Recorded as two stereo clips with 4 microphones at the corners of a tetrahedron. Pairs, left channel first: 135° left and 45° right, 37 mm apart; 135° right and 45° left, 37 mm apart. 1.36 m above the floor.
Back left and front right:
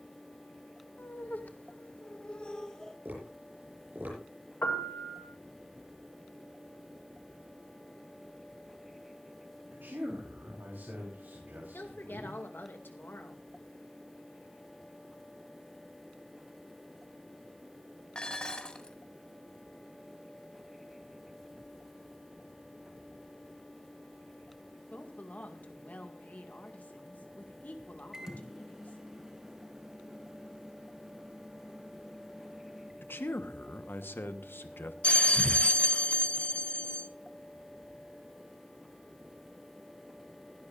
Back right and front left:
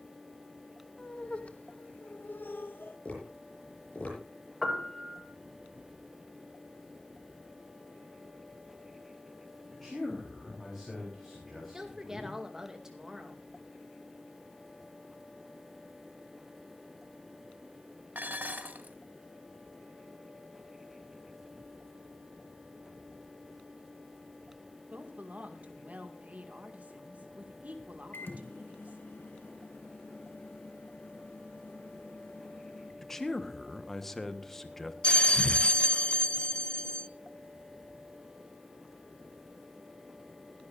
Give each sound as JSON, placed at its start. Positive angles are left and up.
{"t": 1.0, "sound": "laughter", "azimuth_deg": 160, "distance_m": 1.1}
{"t": 3.0, "sound": "tapping", "azimuth_deg": -85, "distance_m": 8.0}
{"t": 4.6, "sound": "a piano", "azimuth_deg": 135, "distance_m": 2.5}
{"t": 9.7, "sound": "a man speaking", "azimuth_deg": -45, "distance_m": 3.5}
{"t": 11.7, "sound": "a woman speaking", "azimuth_deg": 120, "distance_m": 2.0}
{"t": 18.1, "sound": "dishes clattering", "azimuth_deg": 75, "distance_m": 1.1}
{"t": 24.9, "sound": "a woman speaking", "azimuth_deg": 90, "distance_m": 1.9}
{"t": 28.1, "sound": "a microwave", "azimuth_deg": -120, "distance_m": 1.4}
{"t": 33.0, "sound": "a man speaking", "azimuth_deg": 145, "distance_m": 1.1}
{"t": 35.0, "sound": "a bell", "azimuth_deg": 175, "distance_m": 0.6}